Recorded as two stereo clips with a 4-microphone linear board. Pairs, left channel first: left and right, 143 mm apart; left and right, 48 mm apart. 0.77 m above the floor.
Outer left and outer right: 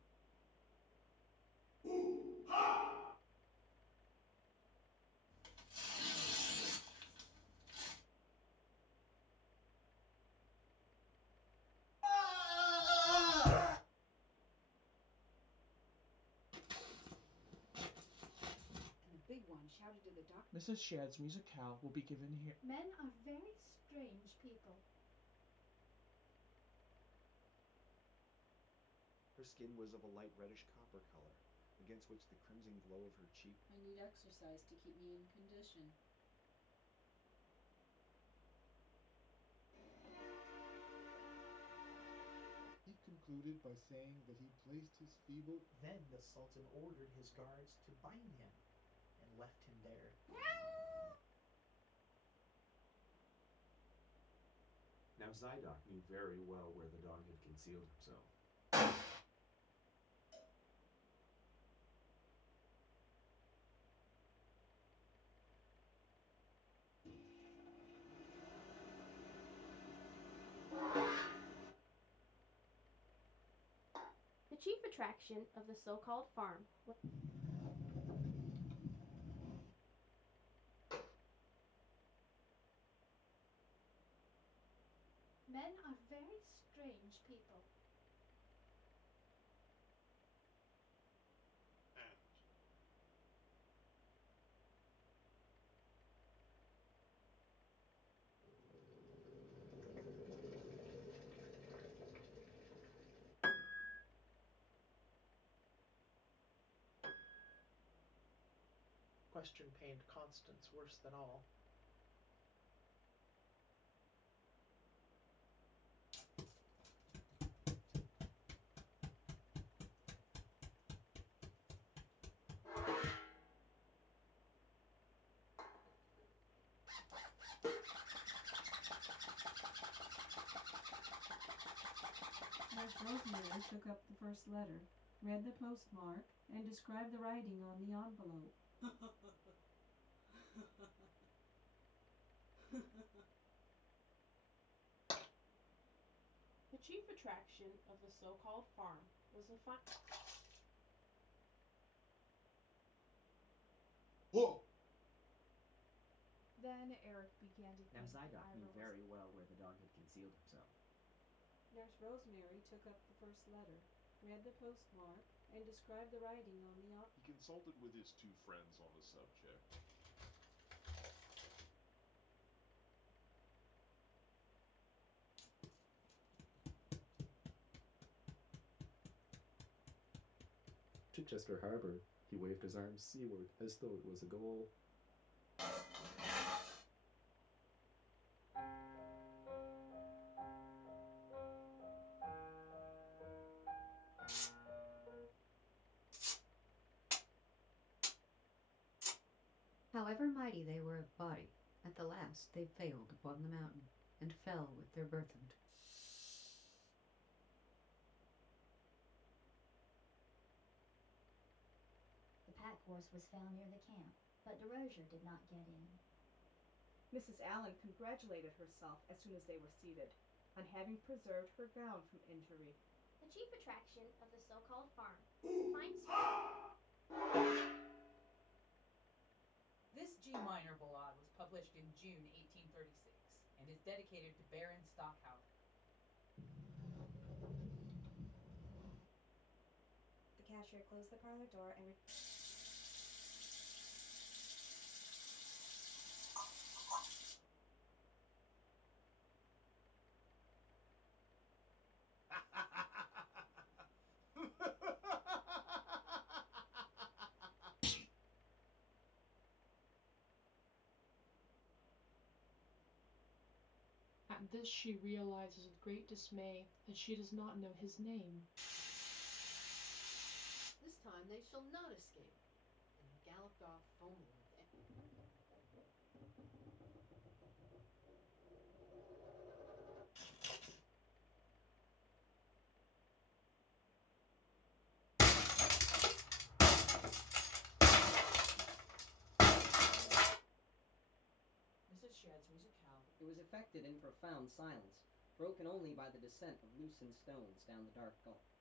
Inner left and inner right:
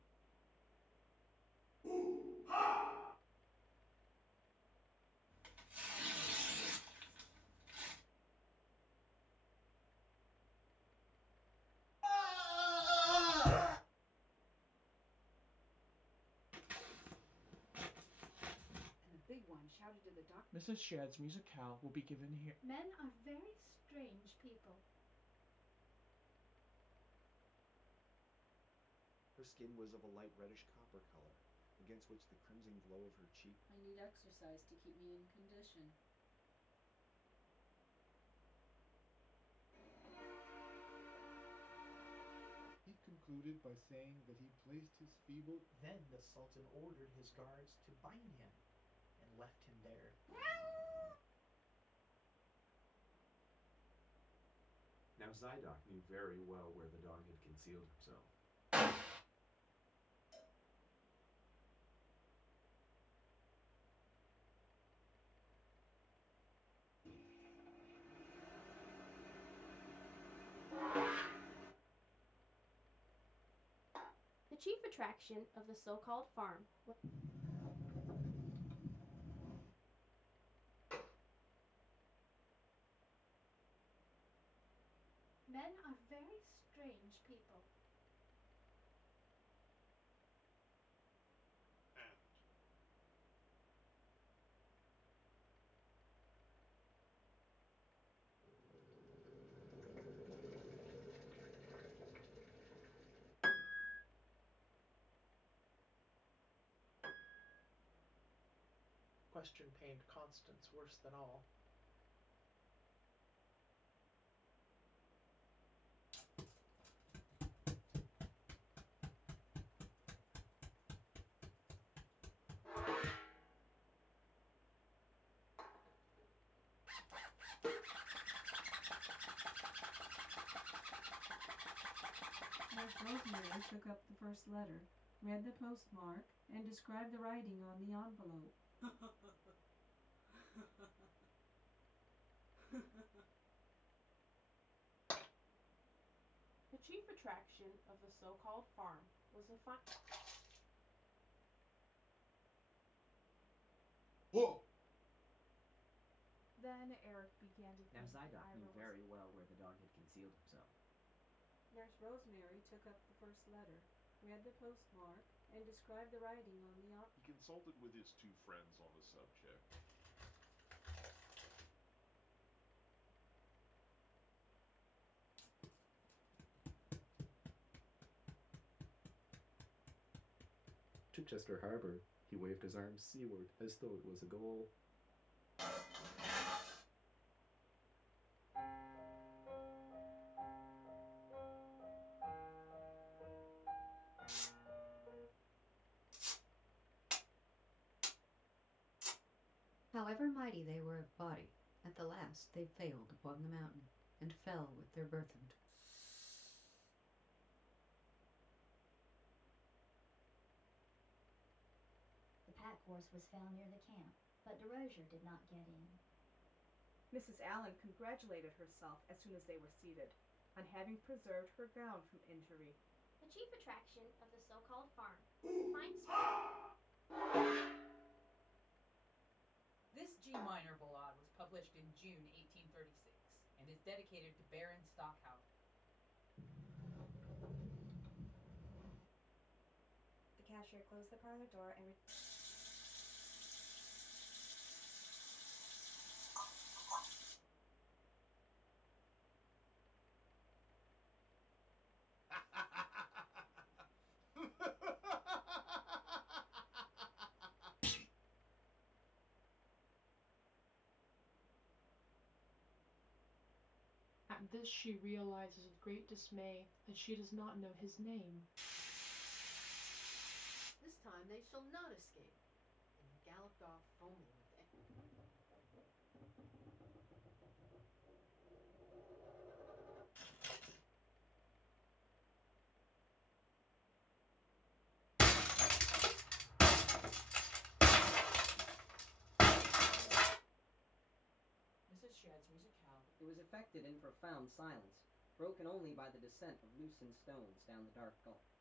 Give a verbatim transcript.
Big one shouted to the doctor. Missus Shadd's musicale will be given here. Men are very strange people. Her skin was of a light reddish copper color, against which the crimson glow of her cheek. I need exercise to keep me in condition. He concluded by saying that he placed his feeble... Then the Sultan ordered his guards to bind him and left him there. Now Zydock knew very well where the dog had concealed himself. The chief attraction of the so-called farm was Men are very strange people. And Question pained Constance worse than all. Nurse Rosemary took up the first letter, read the postmark, and described the writing on the envelope. The chief attraction of the so-called farm was a fine... Whoa! Then Eric began to... Now Zydock knew very well where the dog had concealed himself. Nurse Rosemary took up the first letter, read the postmark, and described the writing on the envelope. He consulted with his two friends on the subject. Chichester Harbor. He waved his arms seaward as though it was a goal. However mighty they were of body, at the last they failed upon the mountain, and fell with their burthen. The pack horse was found near the camp, but DeRosier did not get in. Missus Allen congratulated herself as soon as they were seated, on having preserved her gown from injury. The chief attraction of the so-called farm was a fine... This G minor ballade was published in June eighteen thirty-six and is dedicated to Baron Stockhausen. The cashier closed the parlor door and... At this she realizes with great dismay that she does not know his name. This time they shall not escape, and galloped off foaming with... Missus Shadd's musicale. It was effected in profound silence, broken only by the descent of loosened stones down the dark gulf.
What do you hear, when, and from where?
1.8 s a shout: 45° left (ahead or behind), 1.4 m
5.3 s tearing paper: 35° right (ahead or behind), 1.1 m
12.0 s a scream: 15° right (ahead or behind), 1.5 m
16.5 s scissors: 35° right (ahead or behind), 0.5 m
19.0 s a woman speaking: 55° right (ahead or behind), 0.8 m
20.5 s a woman speaking: 30° right (ahead or behind), 0.6 m
22.6 s a woman speaking: 20° left (ahead or behind), 1.6 m
29.4 s a man speaking: centre (ahead or behind), 0.5 m
33.7 s a woman speaking: 45° left (ahead or behind), 1.5 m
39.7 s a bell: 55° left (ahead or behind), 0.6 m
42.9 s a man speaking: 30° right (ahead or behind), 0.6 m
45.7 s a man speaking: 25° right (ahead or behind), 1.2 m
50.3 s a cat meowing: 5° right (ahead or behind), 1.0 m
55.2 s a man speaking: 30° left (ahead or behind), 1.1 m
58.7 s a gunshot: 25° right (ahead or behind), 0.6 m
60.3 s a cowbell: 10° right (ahead or behind), 1.2 m
67.0 s a microwave: 45° left (ahead or behind), 0.8 m
70.7 s dishes clattering: 30° right (ahead or behind), 0.5 m
74.5 s a woman speaking: 10° right (ahead or behind), 0.6 m
77.0 s a sliding door: 65° left (ahead or behind), 0.6 m
80.9 s a gunshot: 35° left (ahead or behind), 1.0 m
85.5 s a woman speaking: 30° left (ahead or behind), 1.5 m
92.0 s a man speaking: 35° left (ahead or behind), 1.0 m
98.4 s boiling: 5° left (ahead or behind), 1.4 m
103.4 s a piano: 15° left (ahead or behind), 0.5 m
107.0 s a piano: 45° right (ahead or behind), 0.9 m
109.3 s a woman speaking: 5° right (ahead or behind), 1.2 m
116.1 s tape being pulled: 50° left (ahead or behind), 1.1 m
122.7 s dishes clattering: 20° left (ahead or behind), 0.6 m
126.9 s a zipper: 30° right (ahead or behind), 0.7 m
132.7 s a woman speaking: 10° right (ahead or behind), 1.9 m
138.8 s laughter: 35° right (ahead or behind), 0.8 m
145.1 s tapping: 40° left (ahead or behind), 1.0 m
146.7 s a woman speaking: 60° right (ahead or behind), 1.1 m
149.9 s a splash: 20° left (ahead or behind), 0.7 m
154.3 s a shout: 30° right (ahead or behind), 0.6 m
156.6 s a woman speaking: 65° left (ahead or behind), 1.1 m
157.9 s a man speaking: 20° right (ahead or behind), 0.6 m
161.7 s a woman speaking: 55° left (ahead or behind), 1.1 m
167.2 s a man speaking: 35° left (ahead or behind), 0.6 m
169.7 s a crack: 35° left (ahead or behind), 1.3 m
175.4 s tape being pulled: 45° left (ahead or behind), 0.5 m
181.1 s a man speaking: 25° right (ahead or behind), 0.6 m
185.6 s dishes clattering: 5° right (ahead or behind), 0.6 m
188.5 s a piano: 30° left (ahead or behind), 1.5 m
194.3 s tearing paper: 20° right (ahead or behind), 1.1 m
199.9 s a woman speaking: 5° left (ahead or behind), 0.8 m
205.7 s a hiss: 55° left (ahead or behind), 0.7 m
212.5 s a woman speaking: 25° left (ahead or behind), 1.6 m
217.1 s a woman speaking: 35° right (ahead or behind), 0.6 m
223.2 s a woman speaking: 30° left (ahead or behind), 1.6 m
225.4 s a shout: 5° right (ahead or behind), 1.4 m
227.1 s dishes clattering: 20° left (ahead or behind), 0.8 m
229.9 s a woman speaking: 5° right (ahead or behind), 1.7 m
236.4 s a sliding door: 35° right (ahead or behind), 1.1 m
240.4 s a woman speaking: 40° left (ahead or behind), 1.7 m
242.1 s a running tap: 70° left (ahead or behind), 1.1 m
246.3 s knocking: 15° right (ahead or behind), 1.3 m
252.3 s laughter: 15° right (ahead or behind), 0.6 m
257.8 s a clunk: 40° left (ahead or behind), 0.5 m
264.3 s a woman speaking: 40° left (ahead or behind), 1.1 m
268.6 s frying: 5° right (ahead or behind), 1.6 m
270.8 s a woman speaking: 35° left (ahead or behind), 1.3 m
274.7 s tapping: 35° right (ahead or behind), 0.9 m
280.1 s scissors: 50° left (ahead or behind), 0.9 m
285.2 s breaking glass: 25° left (ahead or behind), 0.7 m
291.9 s a woman speaking: 5° left (ahead or behind), 1.5 m
293.2 s a man speaking: 40° left (ahead or behind), 0.7 m